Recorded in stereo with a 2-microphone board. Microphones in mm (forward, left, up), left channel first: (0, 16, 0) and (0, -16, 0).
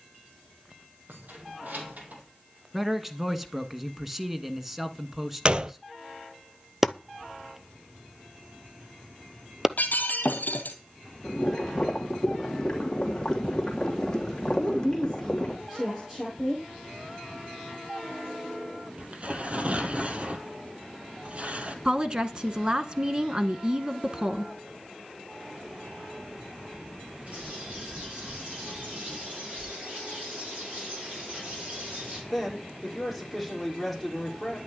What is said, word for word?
Frederick's voice broke as he proceeded in his self-imposed task. Who are these? She asked sharply. Paul addressed his last meeting on the eve of the poll. Then, if you are sufficiently rested and refreshed,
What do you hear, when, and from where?
1.1 s keys jangling: 70° right (ahead or behind), 4 m; by 2.2 s 55° right (ahead or behind), 3.5 m
2.7 s a man speaking: 10° right (ahead or behind), 1.2 m
5.5 s a gunshot: 35° right (ahead or behind), 0.5 m
6.8 s chopping: 10° right (ahead or behind), 0.7 m
9.8 s breaking glass: 70° left (ahead or behind), 2.5 m
11.2 s boiling: 20° left (ahead or behind), 3.5 m
14.6 s a woman speaking: 15° right (ahead or behind), 3 m
19.0 s tearing paper: 40° right (ahead or behind), 1.7 m
21.9 s a woman speaking: 30° right (ahead or behind), 1.1 m
27.3 s a bird: 45° right (ahead or behind), 9 m
32.3 s a man speaking: centre (ahead or behind), 5 m